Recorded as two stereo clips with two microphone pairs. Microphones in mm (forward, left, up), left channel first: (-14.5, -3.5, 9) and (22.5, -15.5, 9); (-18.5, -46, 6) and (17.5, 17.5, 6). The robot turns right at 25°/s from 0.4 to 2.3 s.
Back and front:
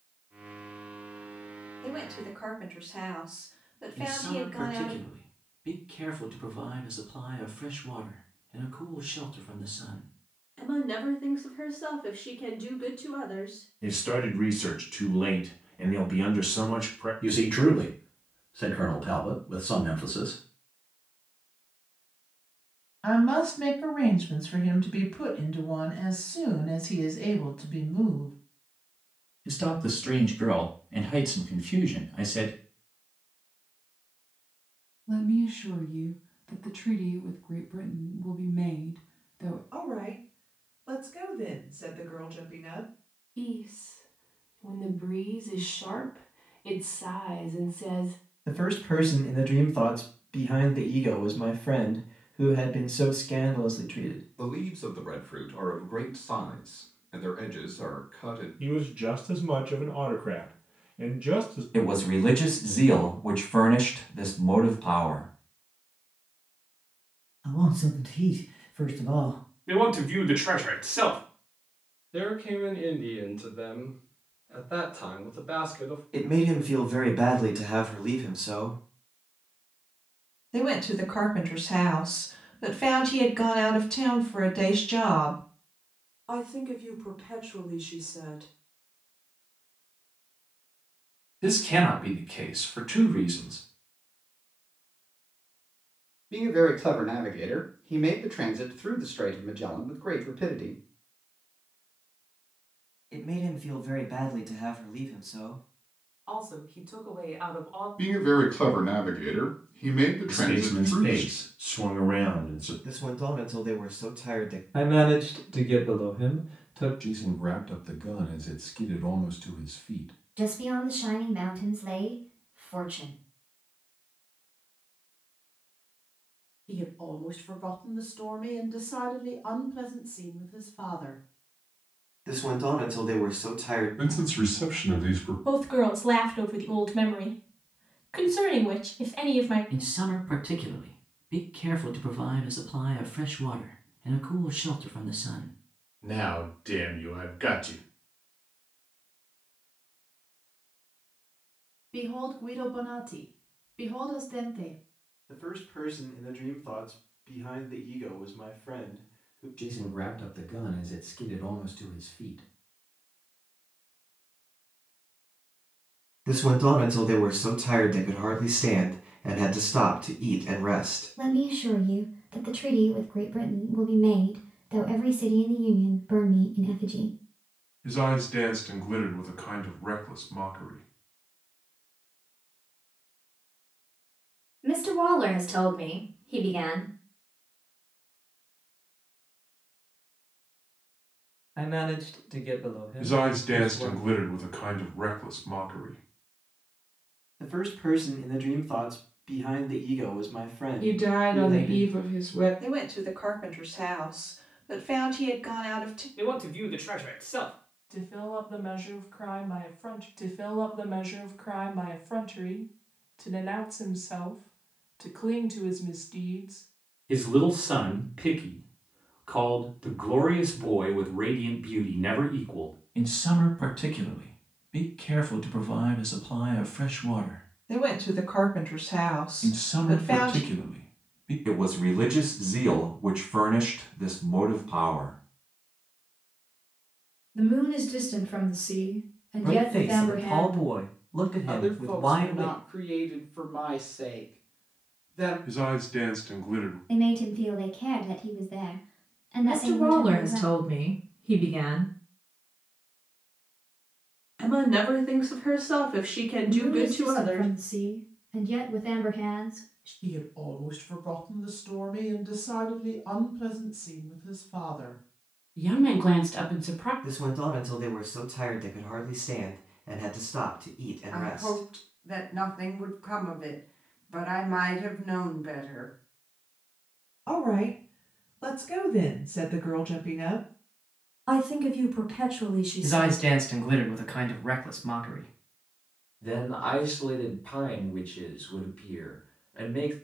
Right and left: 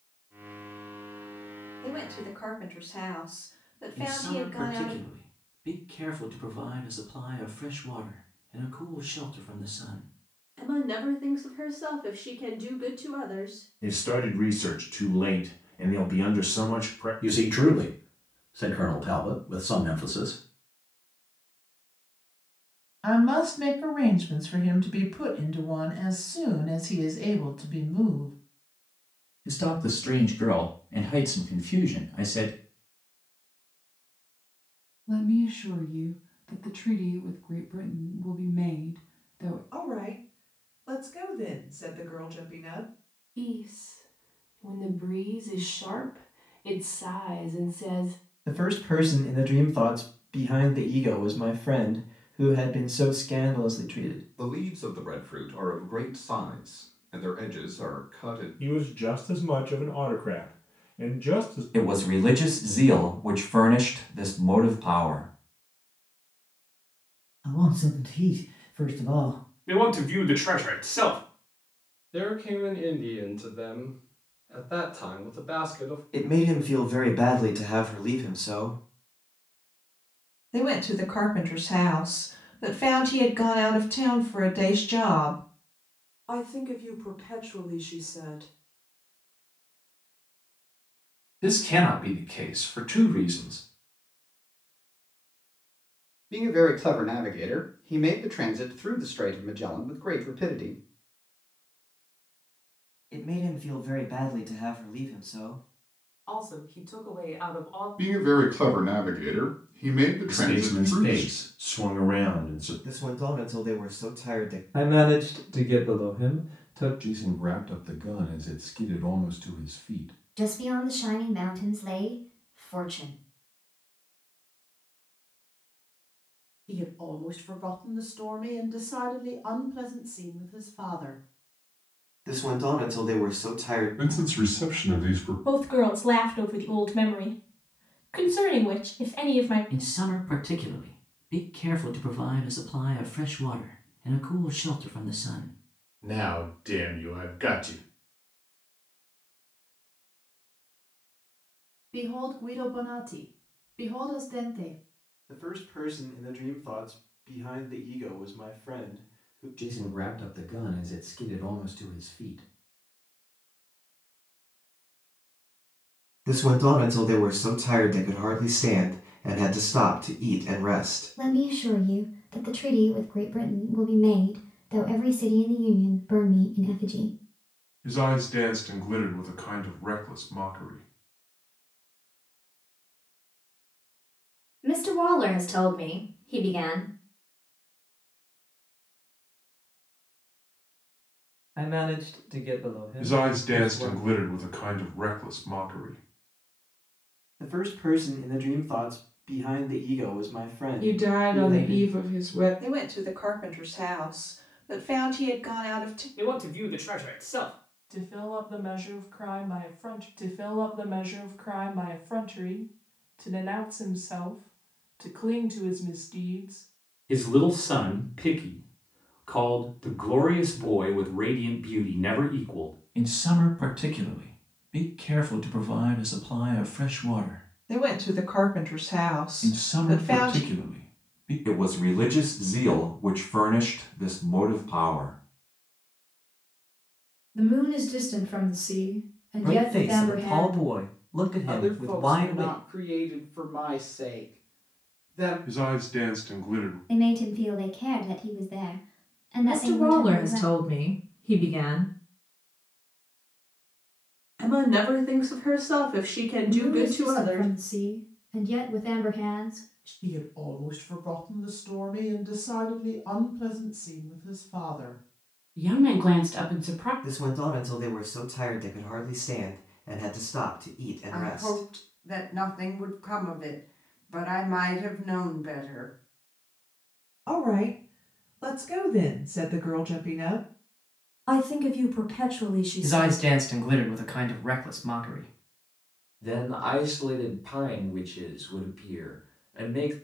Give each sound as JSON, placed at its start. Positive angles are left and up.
{"t": 1.8, "sound": "a woman speaking", "azimuth_deg": -85, "distance_m": 1.4}
{"t": 4.0, "sound": "a man speaking", "azimuth_deg": 20, "distance_m": 1.8}
{"t": 10.6, "sound": "a woman speaking", "azimuth_deg": 130, "distance_m": 1.2}
{"t": 13.8, "sound": "a man speaking", "azimuth_deg": -100, "distance_m": 1.4}
{"t": 17.2, "sound": "a man speaking", "azimuth_deg": -160, "distance_m": 2.0}
{"t": 23.0, "sound": "a woman speaking", "azimuth_deg": 155, "distance_m": 1.0}
{"t": 29.4, "sound": "a man speaking", "azimuth_deg": -100, "distance_m": 1.4}
{"t": 35.1, "sound": "a woman speaking", "azimuth_deg": -105, "distance_m": 1.0}
{"t": 39.7, "sound": "a woman speaking", "azimuth_deg": -40, "distance_m": 1.6}
{"t": 43.4, "sound": "a woman speaking", "azimuth_deg": -165, "distance_m": 1.9}
{"t": 48.5, "sound": "a man speaking", "azimuth_deg": 130, "distance_m": 1.0}
{"t": 54.4, "sound": "a man speaking", "azimuth_deg": 130, "distance_m": 1.3}
{"t": 58.6, "sound": "a man speaking", "azimuth_deg": -55, "distance_m": 2.0}
{"t": 61.7, "sound": "a man speaking", "azimuth_deg": 135, "distance_m": 1.0}
{"t": 67.4, "sound": "a man speaking", "azimuth_deg": -85, "distance_m": 1.0}
{"t": 69.7, "sound": "a man speaking", "azimuth_deg": -55, "distance_m": 1.5}
{"t": 72.1, "sound": "a man speaking", "azimuth_deg": -20, "distance_m": 1.4}
{"t": 76.1, "sound": "a man speaking", "azimuth_deg": -55, "distance_m": 1.1}
{"t": 80.5, "sound": "a woman speaking", "azimuth_deg": -130, "distance_m": 1.1}
{"t": 86.3, "sound": "a woman speaking", "azimuth_deg": -65, "distance_m": 1.4}
{"t": 91.4, "sound": "a man speaking", "azimuth_deg": -85, "distance_m": 1.7}
{"t": 96.3, "sound": "a man speaking", "azimuth_deg": -15, "distance_m": 1.3}
{"t": 103.1, "sound": "a man speaking", "azimuth_deg": -85, "distance_m": 1.0}
{"t": 106.3, "sound": "a woman speaking", "azimuth_deg": -55, "distance_m": 1.5}
{"t": 108.0, "sound": "a man speaking", "azimuth_deg": 115, "distance_m": 1.3}
{"t": 110.3, "sound": "a man speaking", "azimuth_deg": -65, "distance_m": 1.7}
{"t": 112.8, "sound": "a man speaking", "azimuth_deg": 30, "distance_m": 2.0}
{"t": 114.7, "sound": "a man speaking", "azimuth_deg": 40, "distance_m": 1.8}
{"t": 117.0, "sound": "a man speaking", "azimuth_deg": 105, "distance_m": 1.0}
{"t": 120.4, "sound": "a woman speaking", "azimuth_deg": -35, "distance_m": 1.4}
{"t": 126.7, "sound": "a woman speaking", "azimuth_deg": 115, "distance_m": 1.8}
{"t": 132.3, "sound": "a man speaking", "azimuth_deg": 0, "distance_m": 1.2}
{"t": 134.0, "sound": "a man speaking", "azimuth_deg": 65, "distance_m": 1.7}
{"t": 135.4, "sound": "a woman speaking", "azimuth_deg": -105, "distance_m": 1.0}
{"t": 139.7, "sound": "a man speaking", "azimuth_deg": -45, "distance_m": 1.7}
{"t": 146.0, "sound": "a man speaking", "azimuth_deg": 125, "distance_m": 1.8}
{"t": 151.9, "sound": "a woman speaking", "azimuth_deg": 25, "distance_m": 1.9}
{"t": 155.3, "sound": "a man speaking", "azimuth_deg": 145, "distance_m": 1.6}
{"t": 159.6, "sound": "a man speaking", "azimuth_deg": -165, "distance_m": 1.4}
{"t": 166.3, "sound": "a man speaking", "azimuth_deg": 25, "distance_m": 1.7}
{"t": 171.2, "sound": "a woman speaking", "azimuth_deg": -60, "distance_m": 1.8}
{"t": 177.8, "sound": "a man speaking", "azimuth_deg": -160, "distance_m": 1.2}
{"t": 184.6, "sound": "a woman speaking", "azimuth_deg": -55, "distance_m": 1.4}
{"t": 191.6, "sound": "a man speaking", "azimuth_deg": 90, "distance_m": 1.0}
{"t": 193.0, "sound": "a man speaking", "azimuth_deg": -160, "distance_m": 1.3}
{"t": 197.4, "sound": "a man speaking", "azimuth_deg": 60, "distance_m": 1.1}
{"t": 200.8, "sound": "a woman speaking", "azimuth_deg": 125, "distance_m": 1.7}
{"t": 202.6, "sound": "a woman speaking", "azimuth_deg": 35, "distance_m": 1.3}
{"t": 206.2, "sound": "a man speaking", "azimuth_deg": -145, "distance_m": 1.5}
{"t": 207.9, "sound": "a woman speaking", "azimuth_deg": 160, "distance_m": 1.1}
{"t": 210.2, "sound": "a woman speaking", "azimuth_deg": 65, "distance_m": 1.0}
{"t": 217.1, "sound": "a man speaking", "azimuth_deg": -55, "distance_m": 1.2}
{"t": 222.9, "sound": "a man speaking", "azimuth_deg": 125, "distance_m": 1.1}
{"t": 227.7, "sound": "a woman speaking", "azimuth_deg": 175, "distance_m": 1.1}
{"t": 229.4, "sound": "a man speaking", "azimuth_deg": -135, "distance_m": 1.0}
{"t": 231.4, "sound": "a man speaking", "azimuth_deg": -70, "distance_m": 1.7}
{"t": 237.3, "sound": "a woman speaking", "azimuth_deg": -165, "distance_m": 1.7}
{"t": 239.4, "sound": "a man speaking", "azimuth_deg": 175, "distance_m": 1.1}
{"t": 241.5, "sound": "a woman speaking", "azimuth_deg": 40, "distance_m": 1.3}
{"t": 245.4, "sound": "a man speaking", "azimuth_deg": -145, "distance_m": 1.0}
{"t": 246.9, "sound": "a woman speaking", "azimuth_deg": 165, "distance_m": 1.0}
{"t": 249.4, "sound": "a woman speaking", "azimuth_deg": -70, "distance_m": 1.9}
{"t": 254.4, "sound": "a woman speaking", "azimuth_deg": 35, "distance_m": 1.7}
{"t": 256.4, "sound": "a woman speaking", "azimuth_deg": -65, "distance_m": 1.9}
{"t": 260.0, "sound": "a woman speaking", "azimuth_deg": -130, "distance_m": 1.2}
{"t": 265.6, "sound": "a woman speaking", "azimuth_deg": 115, "distance_m": 1.2}
{"t": 267.0, "sound": "a man speaking", "azimuth_deg": -70, "distance_m": 1.6}
{"t": 271.1, "sound": "a woman speaking", "azimuth_deg": -40, "distance_m": 1.5}
{"t": 277.3, "sound": "a woman speaking", "azimuth_deg": 130, "distance_m": 1.9}
{"t": 281.3, "sound": "a woman speaking", "azimuth_deg": -55, "distance_m": 1.0}
{"t": 282.8, "sound": "a man speaking", "azimuth_deg": 155, "distance_m": 1.0}
{"t": 286.2, "sound": "a man speaking", "azimuth_deg": 150, "distance_m": 1.5}